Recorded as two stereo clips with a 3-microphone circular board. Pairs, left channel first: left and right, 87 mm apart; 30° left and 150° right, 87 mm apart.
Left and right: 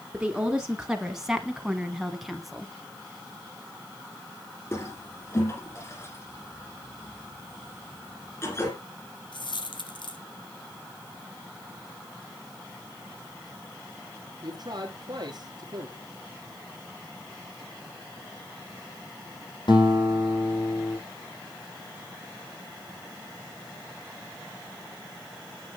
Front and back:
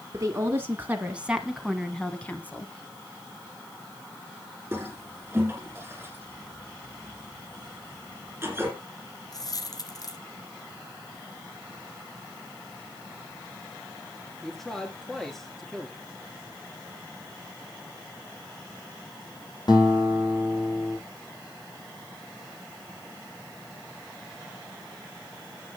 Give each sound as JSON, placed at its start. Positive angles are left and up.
{"t": 0.1, "sound": "a woman speaking", "azimuth_deg": -165, "distance_m": 1.8}
{"t": 4.7, "sound": "a toilet flushing", "azimuth_deg": 145, "distance_m": 5.5}
{"t": 9.3, "sound": "a dropped coin", "azimuth_deg": 70, "distance_m": 1.3}
{"t": 14.4, "sound": "a man speaking", "azimuth_deg": -55, "distance_m": 2.5}
{"t": 19.7, "sound": "a guitar", "azimuth_deg": 65, "distance_m": 4.0}